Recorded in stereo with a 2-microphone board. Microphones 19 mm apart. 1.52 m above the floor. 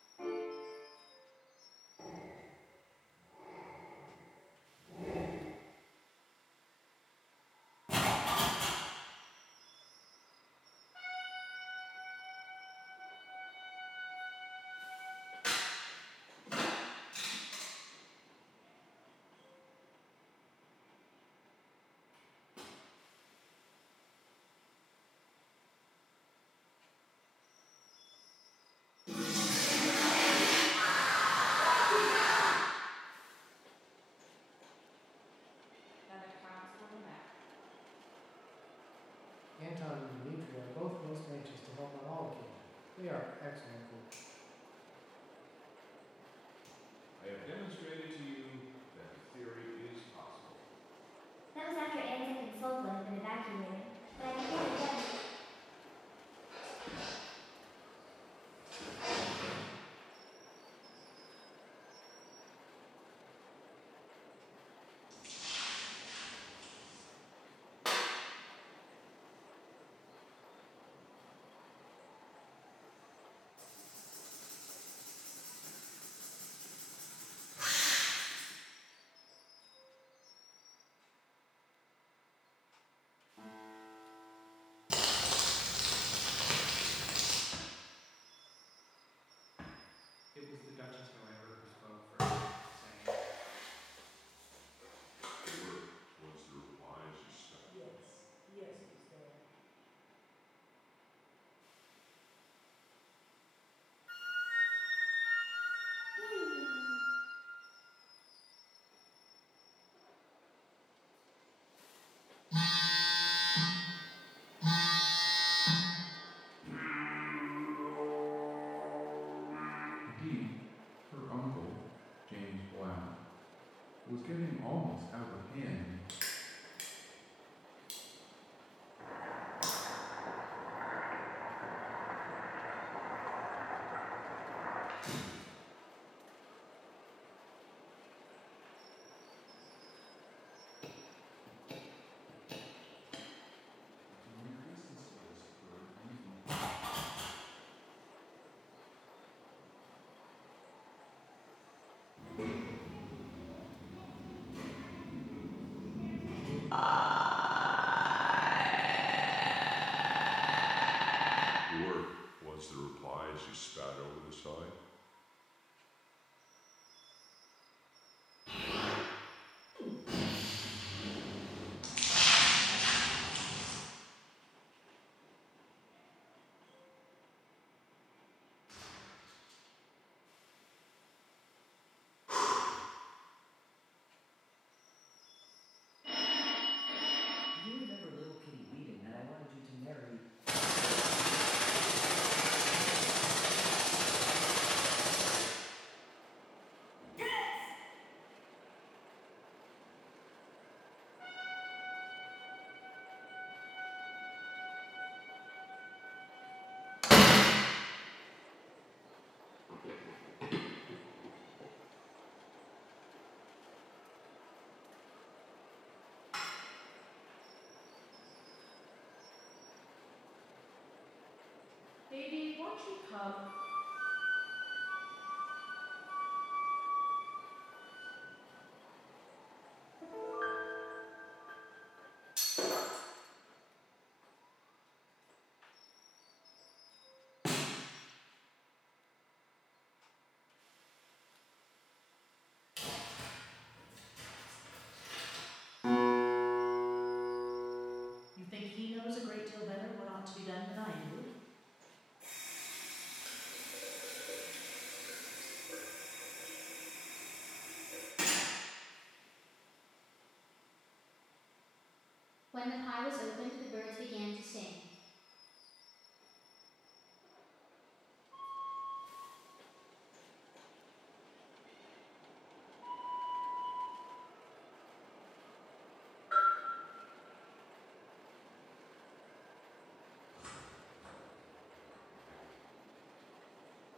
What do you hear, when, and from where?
0.2 s a piano: 60° left (ahead or behind), 1.8 m
2.0 s breathing: 15° right (ahead or behind), 0.7 m
7.9 s a zipper: 20° left (ahead or behind), 1.2 m
10.9 s a trumpet: 35° left (ahead or behind), 1.5 m
15.4 s a crack: 70° left (ahead or behind), 1.8 m
22.1 s a microwave: 65° right (ahead or behind), 1.4 m
29.1 s a toilet flushing: 40° right (ahead or behind), 1.6 m
30.7 s a scream: 55° left (ahead or behind), 1.7 m
36.1 s a woman speaking: 35° left (ahead or behind), 0.8 m
39.6 s a man speaking: 5° left (ahead or behind), 1.0 m
44.1 s a finger snap: 20° left (ahead or behind), 1.8 m
47.2 s a man speaking: 55° left (ahead or behind), 0.8 m
51.5 s a woman speaking: 60° left (ahead or behind), 1.0 m
54.1 s a squeak: 55° right (ahead or behind), 1.7 m
65.1 s a splash: 10° left (ahead or behind), 1.9 m
67.8 s a clap: 15° left (ahead or behind), 0.8 m
73.6 s writing: 85° left, 0.7 m
77.5 s a drill: 40° right (ahead or behind), 2.0 m
83.4 s a guitar: 60° right (ahead or behind), 1.6 m
84.9 s crumpling: 50° right (ahead or behind), 0.6 m
87.5 s a drawer: 20° right (ahead or behind), 0.8 m
90.3 s a man speaking: 5° left (ahead or behind), 1.2 m
92.2 s dishes clattering: 45° left (ahead or behind), 0.6 m
95.4 s a man speaking: 45° right (ahead or behind), 2 m
97.7 s a woman speaking: 55° right (ahead or behind), 1.5 m
104.1 s a flute: 70° left (ahead or behind), 0.7 m
106.2 s a child speaking: 45° left (ahead or behind), 1.9 m
112.5 s a phone buzzing: 90° left, 1.2 m
116.6 s singing: 30° right (ahead or behind), 0.9 m
120.1 s a man speaking: 45° right (ahead or behind), 1.0 m
126.1 s crushing: 60° right (ahead or behind), 0.7 m
129.0 s boiling: 60° right (ahead or behind), 0.7 m
135.0 s a camera shutter: 30° left (ahead or behind), 0.7 m
140.8 s ticking: 60° left (ahead or behind), 0.6 m
144.1 s a man speaking: 50° left (ahead or behind), 1.0 m
146.5 s a zipper: 35° left (ahead or behind), 0.8 m
152.2 s a child speaking: centre (ahead or behind), 1.0 m
156.7 s a rattle: 65° left (ahead or behind), 0.6 m
161.7 s a man speaking: 20° left (ahead or behind), 0.5 m
168.5 s an explosion: 55° left (ahead or behind), 1.6 m
171.8 s a splash: 75° left (ahead or behind), 0.5 m
178.7 s a gunshot: 5° left (ahead or behind), 1.4 m
182.3 s breathing: 65° left (ahead or behind), 0.5 m
186.0 s a phone ringing: 25° right (ahead or behind), 0.8 m
187.5 s a man speaking: 15° left (ahead or behind), 1.8 m
190.5 s typing on a keyboard: 55° left (ahead or behind), 0.6 m
197.0 s a shout: 5° left (ahead or behind), 1.8 m
201.2 s a trumpet: 45° left (ahead or behind), 1.3 m
207.0 s a door slam: 5° right (ahead or behind), 0.5 m
209.7 s running footsteps: 25° right (ahead or behind), 1.7 m; by 211.7 s 10° right (ahead or behind), 1.5 m
216.3 s dishes clattering: 10° left (ahead or behind), 0.7 m
222.1 s a woman speaking: 55° right (ahead or behind), 0.7 m
223.4 s a flute: 40° left (ahead or behind), 1.1 m
230.0 s a piano: 55° left (ahead or behind), 0.6 m
232.4 s breaking glass: 45° right (ahead or behind), 1.7 m
237.4 s a snare drum: 5° right (ahead or behind), 0.7 m
242.8 s crumpling: centre (ahead or behind), 1.9 m
245.8 s a guitar: 30° right (ahead or behind), 1.3 m
248.4 s a woman speaking: 5° left (ahead or behind), 0.8 m
252.2 s a running tap: 40° right (ahead or behind), 0.9 m
258.2 s a gunshot: 60° right (ahead or behind), 1.6 m
262.5 s a woman speaking: 15° left (ahead or behind), 0.9 m
268.3 s a flute: centre (ahead or behind), 0.6 m
272.8 s a flute: 20° left (ahead or behind), 1.7 m
276.3 s a bell: 55° left (ahead or behind), 2 m
280.3 s a cupboard door: 60° right (ahead or behind), 0.9 m